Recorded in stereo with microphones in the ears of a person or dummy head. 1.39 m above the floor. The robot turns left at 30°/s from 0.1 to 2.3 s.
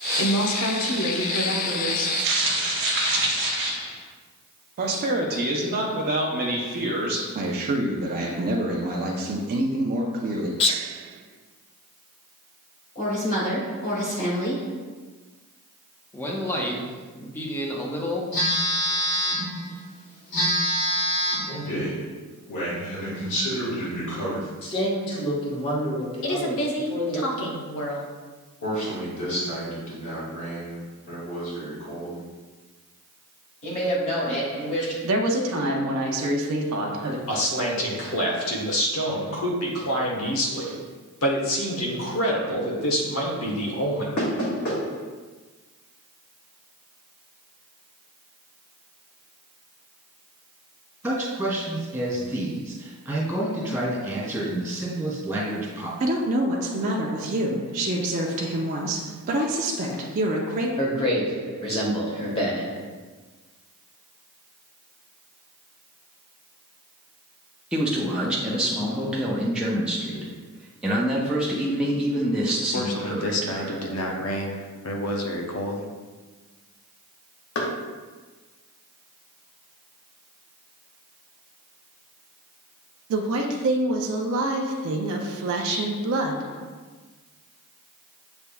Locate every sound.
0.2 s a woman speaking: 110° left, 0.8 m; by 2.1 s 50° left, 0.8 m
2.2 s crumpling: 60° right (ahead or behind), 0.7 m
4.8 s a man speaking: 50° right (ahead or behind), 0.8 m
7.3 s a man speaking: 50° right (ahead or behind), 0.6 m
10.6 s a sneeze: 30° left (ahead or behind), 0.5 m
12.9 s a woman speaking: 45° left (ahead or behind), 1.9 m
16.1 s a man speaking: 15° left (ahead or behind), 0.8 m
18.3 s a phone buzzing: 60° left (ahead or behind), 2.0 m
21.5 s a man speaking: 65° left (ahead or behind), 1.5 m
24.6 s a man speaking: 30° left (ahead or behind), 1.1 m
26.2 s a woman speaking: 70° left (ahead or behind), 0.9 m
28.6 s a man speaking: 55° left (ahead or behind), 1.6 m
33.6 s a woman speaking: 35° left (ahead or behind), 1.4 m
35.0 s a woman speaking: 85° right, 0.8 m
37.3 s a man speaking: 75° left (ahead or behind), 1.1 m
44.2 s knocking: 50° left (ahead or behind), 1.5 m
51.0 s a man speaking: 5° right (ahead or behind), 2 m
56.0 s a woman speaking: 40° right (ahead or behind), 0.5 m
60.8 s a man speaking: 25° left (ahead or behind), 1.2 m
67.7 s a man speaking: 5° right (ahead or behind), 0.6 m
72.7 s a man speaking: 80° left, 0.7 m
77.5 s knocking: 75° left (ahead or behind), 0.9 m
83.1 s a woman speaking: 80° right, 0.5 m